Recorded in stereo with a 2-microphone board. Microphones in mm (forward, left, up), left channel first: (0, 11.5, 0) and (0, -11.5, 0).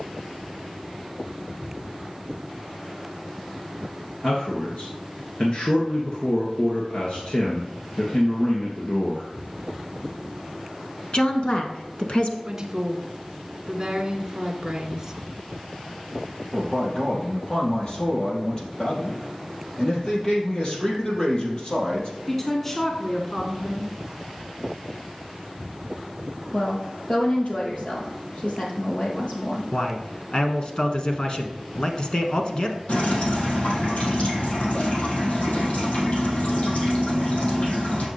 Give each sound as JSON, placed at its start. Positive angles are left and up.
{"t": 4.2, "sound": "a man speaking", "side_deg": 60, "distance_m": 2.0}
{"t": 11.1, "sound": "a woman speaking", "side_deg": 45, "distance_m": 1.5}
{"t": 12.4, "sound": "a woman speaking", "side_deg": -20, "distance_m": 1.9}
{"t": 16.5, "sound": "a man speaking", "side_deg": 30, "distance_m": 4.0}
{"t": 22.3, "sound": "a woman speaking", "side_deg": 15, "distance_m": 1.6}
{"t": 26.5, "sound": "a woman speaking", "side_deg": 70, "distance_m": 3.5}
{"t": 29.7, "sound": "a man speaking", "side_deg": 40, "distance_m": 1.3}
{"t": 32.9, "sound": "dripping", "side_deg": 60, "distance_m": 3.5}